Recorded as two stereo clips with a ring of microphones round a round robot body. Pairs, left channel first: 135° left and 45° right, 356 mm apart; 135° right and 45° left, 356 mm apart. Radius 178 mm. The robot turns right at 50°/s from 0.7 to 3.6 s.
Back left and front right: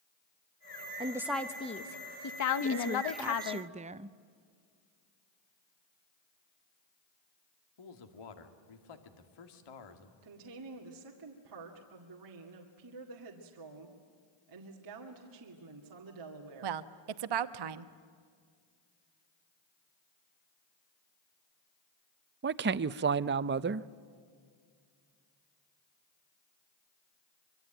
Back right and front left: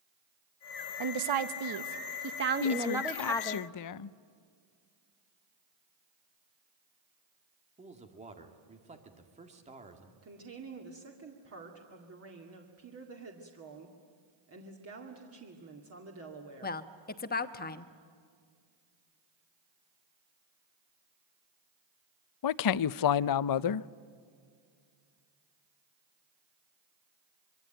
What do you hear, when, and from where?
1.0 s a woman speaking: 30° left, 1.2 m; by 3.6 s 160° left, 1.2 m
2.6 s a woman speaking: 160° right, 0.5 m; by 4.2 s 110° right, 0.5 m
7.8 s a man speaking: 115° left, 2.5 m
10.2 s a woman speaking: 10° right, 2 m
16.6 s a woman speaking: 70° right, 1.0 m
22.4 s a man speaking: 105° right, 0.5 m